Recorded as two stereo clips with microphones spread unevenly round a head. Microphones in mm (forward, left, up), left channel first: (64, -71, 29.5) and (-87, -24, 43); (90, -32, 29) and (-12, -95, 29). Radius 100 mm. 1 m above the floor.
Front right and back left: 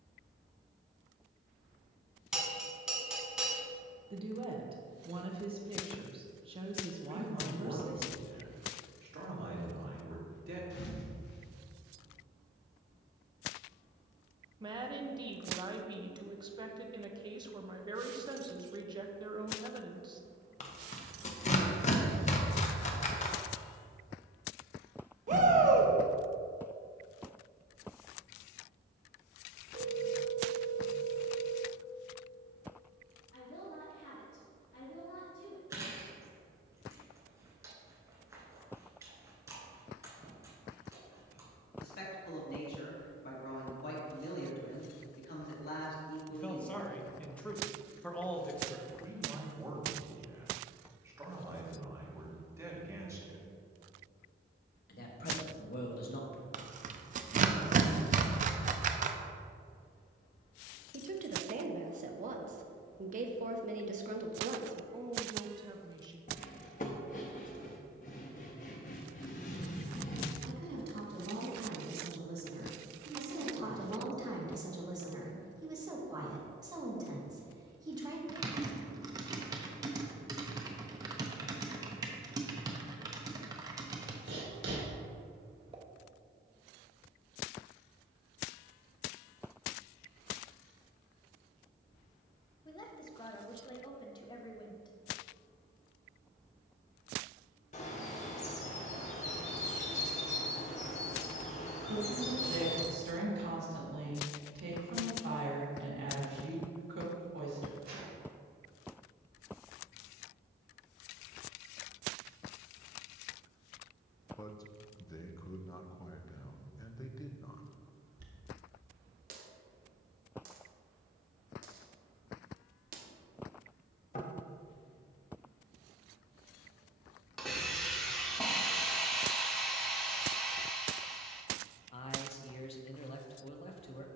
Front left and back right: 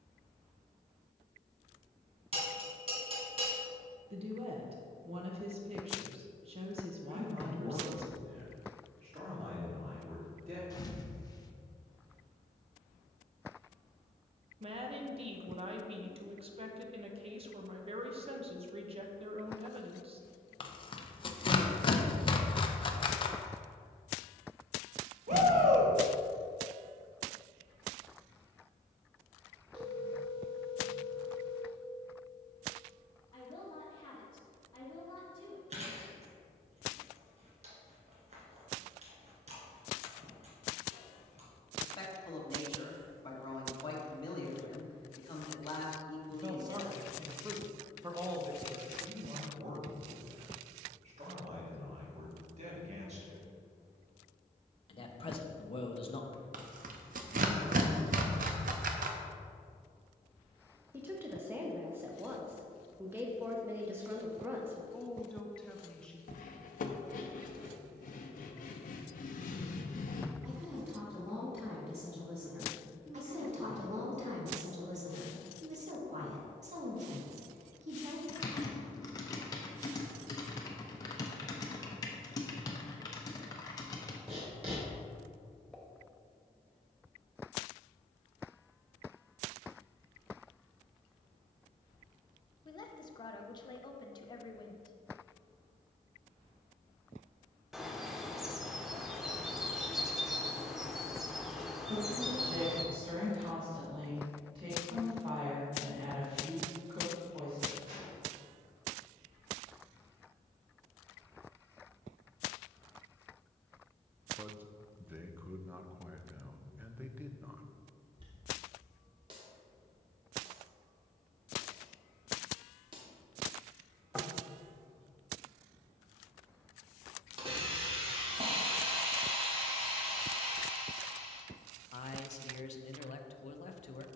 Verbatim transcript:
The duet, one of his pictures, shows his wife on her sister. Starlight and I were dead. Mad indeed would I be to expect it in a case where my very senses reject their own evidence. Spectacle of nature, by growing quite familiar to him, becomes at last equally felt sorry and free for all of its You might worry over that. Starlight and I were dead against it. And at present the world is not. He took to the sand baths at once, and gave forth many disgruntled grunts. Oh, don't tell me she... So intense. He drank We left this grotto which lay open to every wind. Cook the legit, stirring constantly, take from the fire, then add a few cooked oysters. But they could not quiet down, and they did not. Eyes, ears, and intellect were left to her.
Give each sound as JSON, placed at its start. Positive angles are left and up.
{"t": 2.3, "sound": "a bell", "azimuth_deg": -115, "distance_m": 2.0}
{"t": 4.1, "sound": "a woman speaking", "azimuth_deg": -145, "distance_m": 0.9}
{"t": 7.1, "sound": "a man speaking", "azimuth_deg": 165, "distance_m": 2.5}
{"t": 10.7, "sound": "a thud", "azimuth_deg": -25, "distance_m": 0.7}
{"t": 14.6, "sound": "a woman speaking", "azimuth_deg": -140, "distance_m": 0.9}
{"t": 20.6, "sound": "tearing paper", "azimuth_deg": 0, "distance_m": 0.8}
{"t": 25.3, "sound": "a shout", "azimuth_deg": -160, "distance_m": 1.5}
{"t": 29.7, "sound": "a phone ringing", "azimuth_deg": 150, "distance_m": 1.3}
{"t": 33.3, "sound": "a woman speaking", "azimuth_deg": -15, "distance_m": 2.0}
{"t": 35.7, "sound": "chewing", "azimuth_deg": -130, "distance_m": 2.0}
{"t": 41.8, "sound": "a man speaking", "azimuth_deg": -20, "distance_m": 2.0}
{"t": 46.3, "sound": "a man speaking", "azimuth_deg": -95, "distance_m": 1.2}
{"t": 49.0, "sound": "a man speaking", "azimuth_deg": -125, "distance_m": 1.9}
{"t": 54.9, "sound": "a man speaking", "azimuth_deg": -10, "distance_m": 1.2}
{"t": 56.5, "sound": "tearing paper", "azimuth_deg": -160, "distance_m": 0.5}
{"t": 60.9, "sound": "a woman speaking", "azimuth_deg": 140, "distance_m": 0.8}
{"t": 64.9, "sound": "a woman speaking", "azimuth_deg": 110, "distance_m": 0.7}
{"t": 66.3, "sound": "cutlery clinking", "azimuth_deg": 35, "distance_m": 0.6}
{"t": 70.4, "sound": "a woman speaking", "azimuth_deg": 135, "distance_m": 2.0}
{"t": 73.1, "sound": "a woman speaking", "azimuth_deg": -130, "distance_m": 2.0}
{"t": 78.3, "sound": "typing on a keyboard", "azimuth_deg": 90, "distance_m": 0.5}
{"t": 84.3, "sound": "writing", "azimuth_deg": 150, "distance_m": 2.5}
{"t": 85.7, "sound": "a pop", "azimuth_deg": 120, "distance_m": 0.7}
{"t": 92.7, "sound": "a woman speaking", "azimuth_deg": 15, "distance_m": 0.8}
{"t": 97.7, "sound": "a bird", "azimuth_deg": -65, "distance_m": 1.0}
{"t": 101.8, "sound": "a woman speaking", "azimuth_deg": 150, "distance_m": 2.0}
{"t": 107.8, "sound": "a whoosh", "azimuth_deg": -170, "distance_m": 2.5}
{"t": 114.4, "sound": "a man speaking", "azimuth_deg": -75, "distance_m": 0.8}
{"t": 118.2, "sound": "a dropped coin", "azimuth_deg": 155, "distance_m": 0.6}
{"t": 124.1, "sound": "knocking", "azimuth_deg": -60, "distance_m": 1.0}
{"t": 127.4, "sound": "a hiss", "azimuth_deg": -105, "distance_m": 1.4}
{"t": 131.9, "sound": "a man speaking", "azimuth_deg": 30, "distance_m": 0.7}